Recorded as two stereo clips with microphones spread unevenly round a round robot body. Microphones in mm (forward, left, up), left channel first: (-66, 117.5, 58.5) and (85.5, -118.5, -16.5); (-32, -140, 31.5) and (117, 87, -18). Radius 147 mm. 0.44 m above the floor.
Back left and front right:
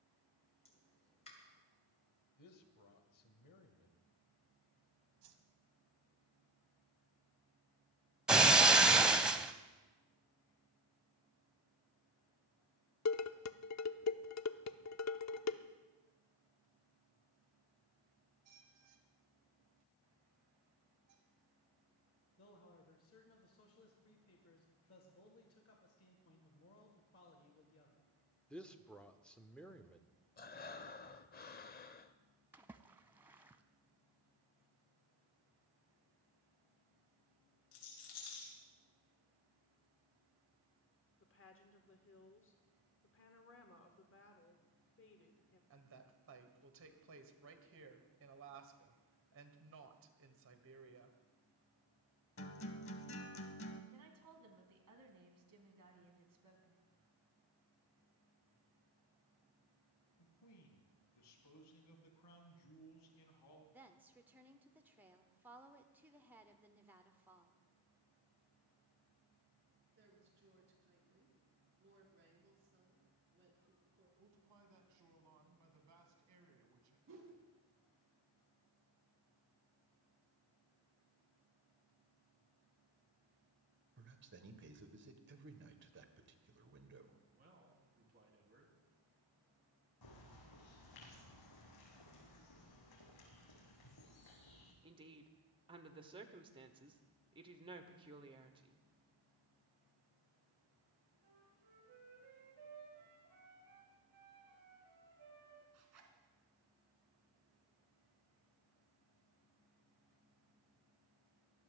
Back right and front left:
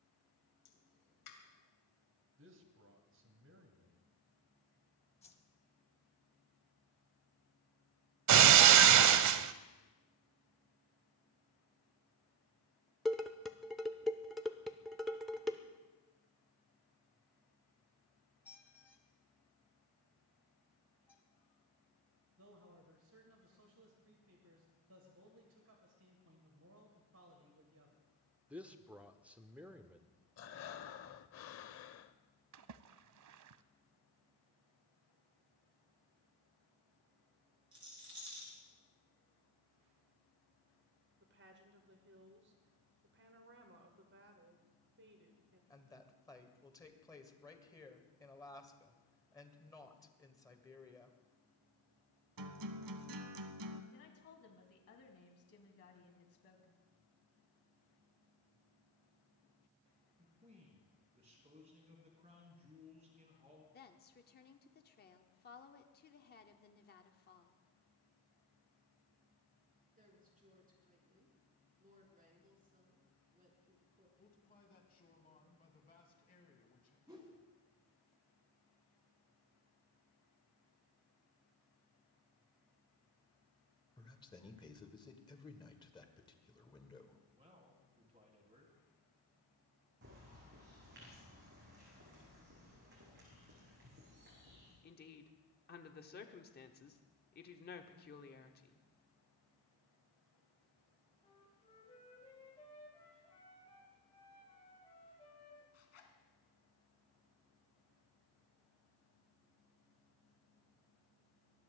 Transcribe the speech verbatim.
This brought some merriment. Though, however, certain of the socialist Whig papers thus boldly took up a standpoint of moral equality with the other. This brought some merriment. The pageant of the hills, the panorama of the battle faded. And that fight will take place right here in Alaska and not in Siberia. Then I told them of the other names Dimigadian had spoken. The queen, disposing of the crown jewels in hall. Thence, returning to the trail, follow it to the head of the Nevada Fall. There was George Knightley, Lord Wrangell's son, went to the court. Multiply that shoreline by the vast area which it... Perhaps then he pays a visit every night to that particular window. Well, replied Edward. Indeed, under the circumstances, it is no peculiarity.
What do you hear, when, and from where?
0.7 s a pop: 160° right, 3 m
2.4 s a man speaking: 100° left, 2 m
5.2 s a whoosh: 55° right, 1.6 m
8.3 s breaking glass: 30° left, 0.7 m
13.1 s dishes clattering: 135° left, 0.7 m
18.4 s a squeak: 35° right, 2.5 m
22.4 s a man speaking: 75° left, 2.5 m
28.5 s a man speaking: 5° left, 1.0 m
30.4 s breathing: 175° right, 0.5 m
32.5 s a splash: 30° left, 0.6 m
37.7 s a rattle: 130° left, 5 m
41.2 s a woman speaking: 75° left, 1.6 m
45.7 s a woman speaking: 40° right, 2.0 m
52.4 s a guitar: 75° left, 1.3 m
53.9 s a woman speaking: 85° right, 3.5 m
60.2 s a man speaking: 125° left, 4 m
63.7 s a woman speaking: 95° right, 1.2 m
70.0 s a woman speaking: 5° right, 6.5 m
74.2 s a man speaking: 60° right, 3.5 m
77.1 s a whoosh: 20° right, 4 m
84.0 s a man speaking: 45° right, 1.9 m
87.3 s a man speaking: 5° right, 4 m
90.0 s a bird: 115° left, 4.5 m
94.8 s a woman speaking: 80° right, 1.4 m
101.2 s a flute: 50° right, 6.5 m
105.7 s a zipper: 85° right, 2.5 m